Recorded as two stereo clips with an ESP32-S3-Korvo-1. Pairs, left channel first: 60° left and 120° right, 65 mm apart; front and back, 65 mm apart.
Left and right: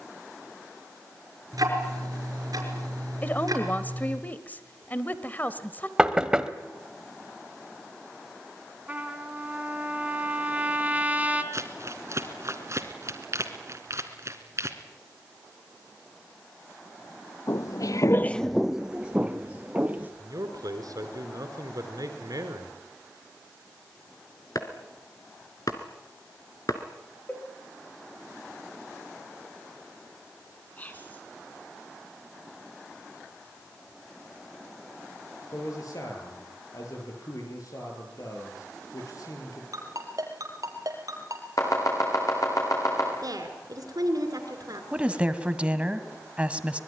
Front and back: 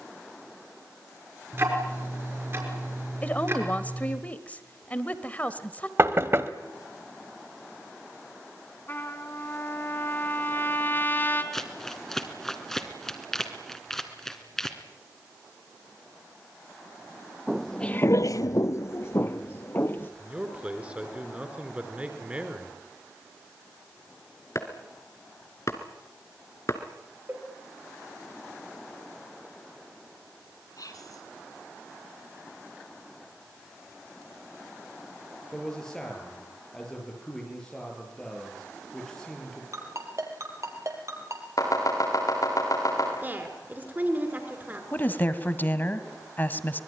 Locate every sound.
1.5 s ticking: 135° right, 5.5 m
3.2 s a woman speaking: 40° left, 1.2 m
6.0 s knocking: 165° left, 1.2 m
8.9 s a trumpet: 55° right, 2.5 m
11.5 s crumpling: 85° right, 2.5 m
17.5 s footsteps: 95° left, 1.0 m; by 20.1 s 55° right, 3 m
20.2 s a man speaking: 110° right, 4 m
24.6 s chopping: 40° left, 2.5 m
27.3 s a cowbell: 130° left, 4 m
30.8 s whispering: straight ahead, 4 m
35.5 s a man speaking: 80° left, 7.5 m
39.7 s a ringtone: 145° right, 3.5 m
41.6 s chopping: 30° left, 9 m
43.2 s a woman speaking: 120° right, 4.5 m
44.9 s a woman speaking: 55° right, 1.7 m